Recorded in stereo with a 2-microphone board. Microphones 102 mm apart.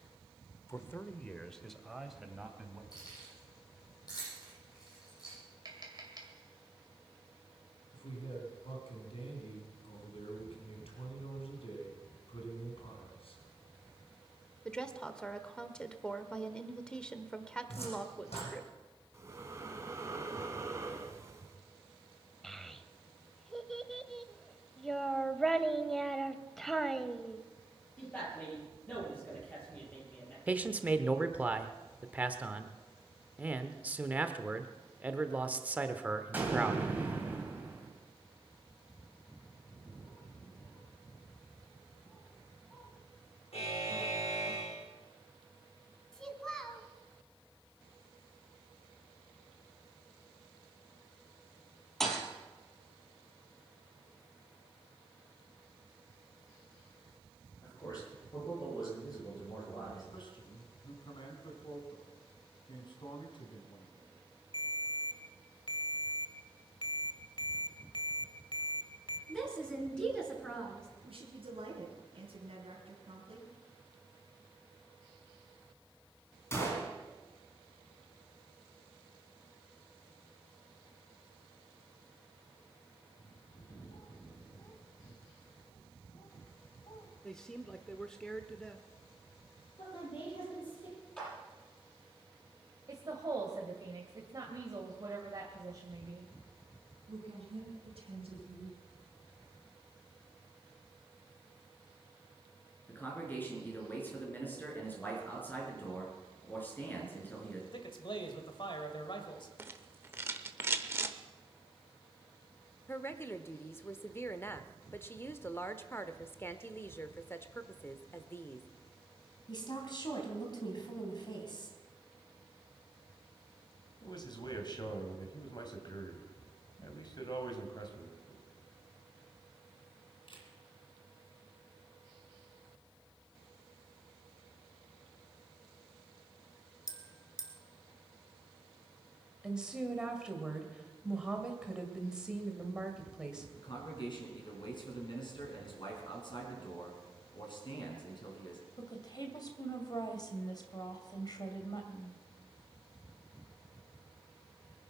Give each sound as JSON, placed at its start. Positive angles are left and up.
{"t": 0.7, "sound": "a man speaking", "side_deg": 30, "distance_m": 0.9}
{"t": 2.9, "sound": "keys jangling", "side_deg": 40, "distance_m": 9.5}
{"t": 5.7, "sound": "tapping", "side_deg": -45, "distance_m": 2.5}
{"t": 7.9, "sound": "a man speaking", "side_deg": 70, "distance_m": 3.5}
{"t": 14.7, "sound": "a woman speaking", "side_deg": 10, "distance_m": 1.1}
{"t": 17.7, "sound": "a cupboard door", "side_deg": 85, "distance_m": 6.5}
{"t": 19.1, "sound": "breathing", "side_deg": -30, "distance_m": 1.4}
{"t": 22.4, "sound": "a child speaking", "side_deg": 5, "distance_m": 1.0}
{"t": 28.0, "sound": "a man speaking", "side_deg": 15, "distance_m": 9.0}
{"t": 30.5, "sound": "a man speaking", "side_deg": -15, "distance_m": 0.9}
{"t": 36.3, "sound": "an explosion", "side_deg": -20, "distance_m": 3.0}
{"t": 39.4, "sound": "a bird", "side_deg": 0, "distance_m": 7.5}
{"t": 43.5, "sound": "a buzzer", "side_deg": 90, "distance_m": 6.5}
{"t": 46.1, "sound": "a child speaking", "side_deg": 5, "distance_m": 2.0}
{"t": 52.0, "sound": "a thud", "side_deg": 5, "distance_m": 2.5}
{"t": 57.6, "sound": "a man speaking", "side_deg": 40, "distance_m": 9.5}
{"t": 60.1, "sound": "a man speaking", "side_deg": 55, "distance_m": 3.0}
{"t": 64.5, "sound": "a ringtone", "side_deg": 55, "distance_m": 1.4}
{"t": 69.3, "sound": "a woman speaking", "side_deg": 10, "distance_m": 3.5}
{"t": 71.0, "sound": "a woman speaking", "side_deg": -70, "distance_m": 3.5}
{"t": 76.5, "sound": "a gunshot", "side_deg": 25, "distance_m": 3.5}
{"t": 83.2, "sound": "a bird", "side_deg": 60, "distance_m": 2.5}
{"t": 87.2, "sound": "a man speaking", "side_deg": 5, "distance_m": 0.8}
{"t": 89.8, "sound": "a woman speaking", "side_deg": 60, "distance_m": 9.0}
{"t": 91.2, "sound": "a clap", "side_deg": 10, "distance_m": 8.5}
{"t": 92.9, "sound": "a woman speaking", "side_deg": -40, "distance_m": 1.9}
{"t": 97.1, "sound": "a woman speaking", "side_deg": -70, "distance_m": 5.0}
{"t": 102.9, "sound": "a man speaking", "side_deg": 20, "distance_m": 5.0}
{"t": 107.7, "sound": "a man speaking", "side_deg": 55, "distance_m": 2.0}
{"t": 109.6, "sound": "a rattle", "side_deg": -25, "distance_m": 0.9}
{"t": 112.9, "sound": "a woman speaking", "side_deg": 25, "distance_m": 0.8}
{"t": 119.5, "sound": "a woman speaking", "side_deg": 50, "distance_m": 3.5}
{"t": 124.0, "sound": "a man speaking", "side_deg": 50, "distance_m": 2.0}
{"t": 130.3, "sound": "a camera shutter", "side_deg": 60, "distance_m": 3.0}
{"t": 136.9, "sound": "a bell", "side_deg": 35, "distance_m": 1.8}
{"t": 139.4, "sound": "a woman speaking", "side_deg": -10, "distance_m": 2.5}
{"t": 143.6, "sound": "a man speaking", "side_deg": 50, "distance_m": 5.0}
{"t": 148.8, "sound": "a woman speaking", "side_deg": 45, "distance_m": 2.0}